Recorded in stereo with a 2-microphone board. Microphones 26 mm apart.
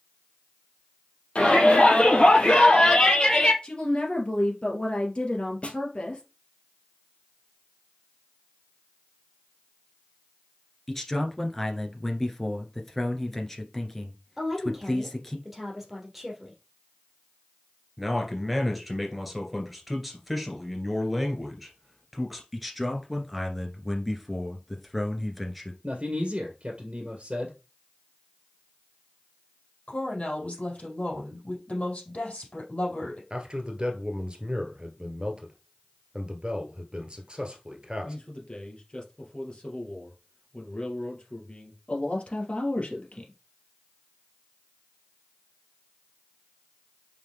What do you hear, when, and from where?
1.4 s a shout: 50° left (ahead or behind), 3.5 m; by 3.5 s 30° left (ahead or behind), 3 m
3.6 s a woman speaking: 40° left (ahead or behind), 2.5 m
5.6 s a snare drum: 55° left (ahead or behind), 1.4 m
10.9 s a man speaking: 15° left (ahead or behind), 1.4 m
14.4 s a woman speaking: 5° right (ahead or behind), 2.5 m
18.0 s a man speaking: centre (ahead or behind), 2 m
22.5 s a man speaking: centre (ahead or behind), 1.3 m
25.8 s a man speaking: 45° right (ahead or behind), 1.8 m
29.9 s a woman speaking: 50° left (ahead or behind), 4 m
33.3 s a man speaking: 35° right (ahead or behind), 1.6 m
38.0 s a man speaking: 40° left (ahead or behind), 2.5 m
41.9 s a man speaking: 45° left (ahead or behind), 2.5 m